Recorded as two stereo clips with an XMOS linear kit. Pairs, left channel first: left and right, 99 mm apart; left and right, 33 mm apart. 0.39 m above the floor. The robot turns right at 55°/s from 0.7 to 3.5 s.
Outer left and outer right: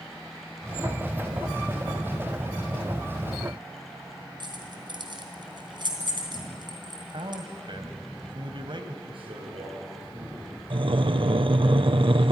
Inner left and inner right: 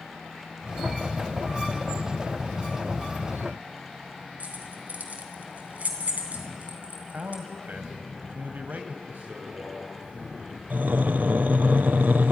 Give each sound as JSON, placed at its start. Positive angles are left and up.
{"t": 4.4, "sound": "keys jangling", "side_deg": -55, "distance_m": 2.5}
{"t": 7.1, "sound": "a man speaking", "side_deg": -60, "distance_m": 1.9}
{"t": 9.1, "sound": "a man speaking", "side_deg": -65, "distance_m": 7.5}
{"t": 10.7, "sound": "breathing", "side_deg": -65, "distance_m": 0.5}